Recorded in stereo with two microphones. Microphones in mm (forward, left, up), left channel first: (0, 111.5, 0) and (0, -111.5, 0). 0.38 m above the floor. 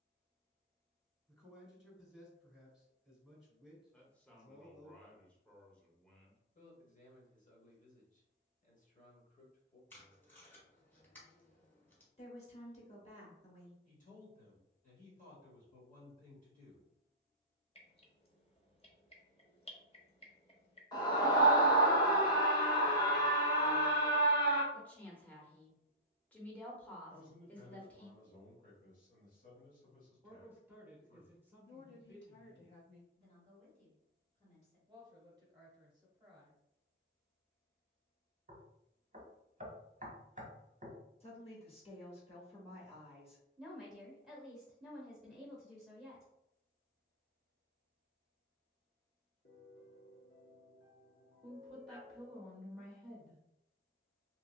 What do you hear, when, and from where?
1.3 s a man speaking: centre (ahead or behind), 1.3 m
3.9 s a man speaking: 5° left (ahead or behind), 0.8 m
6.5 s a man speaking: 35° left (ahead or behind), 1.2 m
9.9 s tape being pulled: 10° left (ahead or behind), 1.4 m
12.2 s a woman speaking: 30° left (ahead or behind), 1.2 m
13.8 s a man speaking: 35° left (ahead or behind), 1.8 m
17.8 s dripping: 25° left (ahead or behind), 0.7 m
20.9 s a scream: 20° left (ahead or behind), 1.2 m
24.7 s a woman speaking: 5° left (ahead or behind), 0.9 m
27.1 s a man speaking: 35° left (ahead or behind), 1.3 m
30.2 s a man speaking: 10° right (ahead or behind), 0.9 m
31.7 s a woman speaking: 55° left (ahead or behind), 1.5 m
33.2 s a woman speaking: 30° left (ahead or behind), 1.9 m
34.9 s a woman speaking: 20° right (ahead or behind), 1.1 m
38.5 s knocking: 35° right (ahead or behind), 0.8 m
41.2 s a woman speaking: 25° left (ahead or behind), 0.8 m
43.6 s a woman speaking: centre (ahead or behind), 0.9 m
49.5 s a piano: 65° left (ahead or behind), 1.0 m
51.4 s a woman speaking: centre (ahead or behind), 1.4 m